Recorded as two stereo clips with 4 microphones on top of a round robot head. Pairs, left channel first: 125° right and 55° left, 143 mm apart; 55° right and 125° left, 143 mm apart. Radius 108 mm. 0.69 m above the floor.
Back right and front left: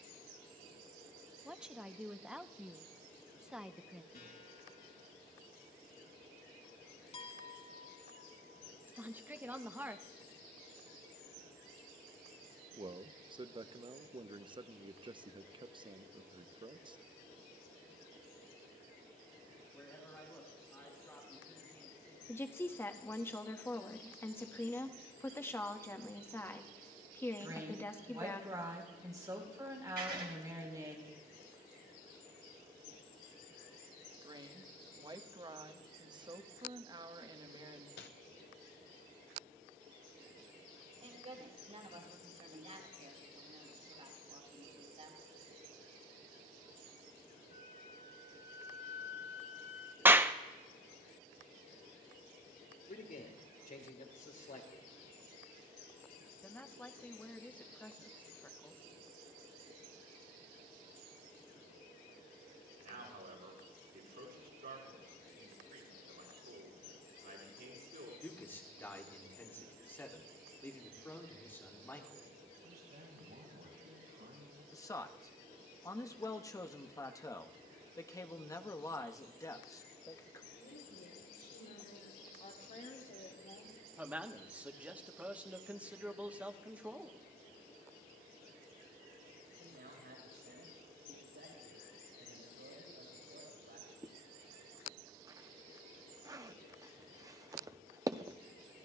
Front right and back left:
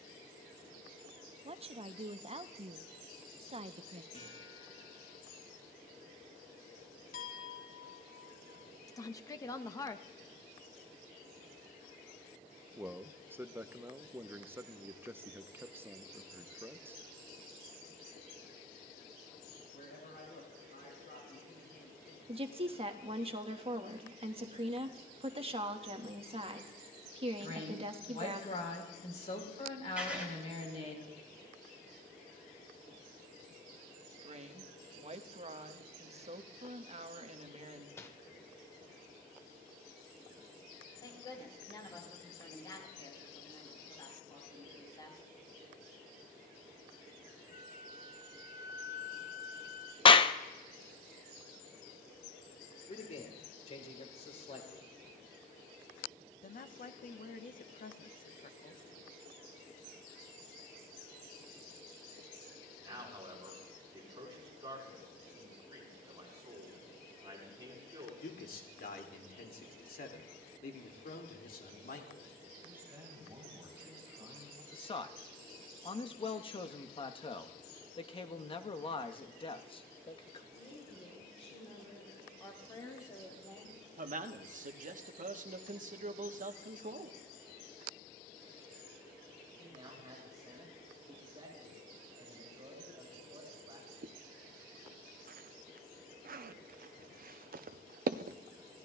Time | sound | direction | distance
1.4 | a woman speaking | 140° left | 0.7 m
4.1 | a guitar | 100° right | 5 m
7.1 | a clink | 75° right | 4.5 m
8.9 | a woman speaking | 10° right | 0.9 m
12.8 | a man speaking | 60° left | 0.7 m
19.7 | a man speaking | 50° right | 6.5 m
22.3 | a woman speaking | 165° left | 1.3 m
27.4 | a woman speaking | 10° right | 4 m
30.0 | writing | 45° left | 4 m
34.2 | a woman speaking | 105° left | 1.1 m
38.0 | crumpling | 130° right | 0.7 m
41.0 | a woman speaking | 10° left | 4.5 m
47.5 | a flute | 85° right | 0.8 m
50.0 | a clap | 15° right | 0.8 m
52.9 | a man speaking | 95° right | 3 m
56.4 | a woman speaking | 45° right | 1.0 m
62.8 | a man speaking | 65° left | 6.5 m
68.2 | a man speaking | 50° right | 2.5 m
72.6 | a man speaking | 50° left | 5 m
74.7 | a man speaking | 70° right | 1.0 m
80.5 | a woman speaking | 105° right | 9.5 m
82.4 | a woman speaking | 115° right | 1.8 m
84.0 | a man speaking | 135° left | 1.1 m
89.6 | a man speaking | 60° left | 8.5 m
94.0 | a zipper | 120° left | 0.6 m